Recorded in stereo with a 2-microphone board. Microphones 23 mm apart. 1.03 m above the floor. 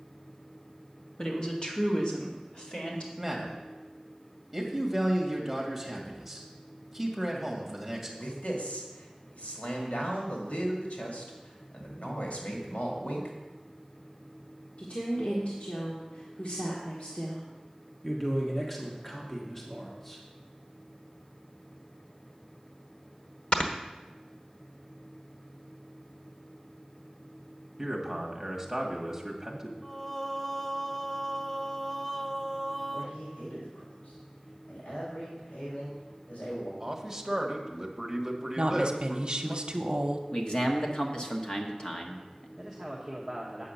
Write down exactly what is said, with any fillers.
But it was a truism, a phantom. Madam, if you value your daughter's happiness, keep her at home for the next... With this, he slammed down the lid of the chest, and the noise made them all wink. He turned in to Joe, who sat there still. You're doing an excellent copy, Miss Lawrence. Hereupon Aristobulus repented. For he hated the crows, and every paling as they were off he started, lipperty lipperty Not Miss Benny, she was too old. We examined the compass from time to time. That is how it came about that I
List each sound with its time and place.
1.2 s a woman speaking: 30° left (ahead or behind), 1.9 m; by 3.1 s 45° left (ahead or behind), 2.5 m
3.2 s a man speaking: 10° right (ahead or behind), 2 m
8.2 s a man speaking: 80° left, 1.8 m
14.8 s a woman speaking: 60° left (ahead or behind), 1.4 m
18.0 s a man speaking: 5° left (ahead or behind), 1.4 m
23.5 s snoring: 60° left (ahead or behind), 1.1 m
27.8 s a man speaking: 15° right (ahead or behind), 1.8 m
29.8 s singing: 15° left (ahead or behind), 0.5 m
32.9 s a man speaking: 75° left (ahead or behind), 5 m
36.8 s a man speaking: 20° right (ahead or behind), 1.4 m
38.6 s a woman speaking: 40° right (ahead or behind), 0.9 m
40.3 s a man speaking: 30° left (ahead or behind), 1.4 m
42.6 s a man speaking: centre (ahead or behind), 1.1 m